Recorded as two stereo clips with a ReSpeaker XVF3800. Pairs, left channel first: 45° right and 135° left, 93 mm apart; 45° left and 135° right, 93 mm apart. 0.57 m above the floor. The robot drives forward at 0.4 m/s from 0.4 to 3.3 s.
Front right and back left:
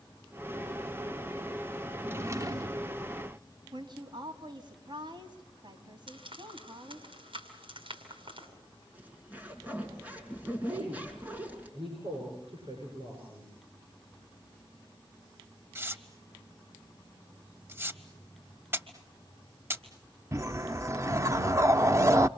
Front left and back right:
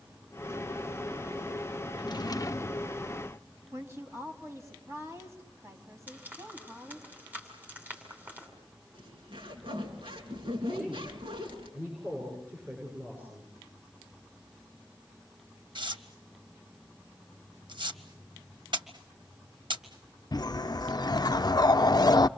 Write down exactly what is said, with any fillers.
Weren't you awfully surprised? cried Percy. Come, Polly. And he called to Frederick Lawson.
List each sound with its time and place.
1.9 s a drawer: 65° left, 0.6 m; by 2.9 s 110° left, 0.6 m
3.7 s a woman speaking: 165° left, 3.5 m
6.1 s frying: 155° left, 6 m
8.9 s a zipper: 150° right, 4.5 m
10.7 s a woman speaking: 160° left, 9 m
15.8 s tearing paper: 160° right, 2 m
20.3 s a whoosh: 80° left, 0.5 m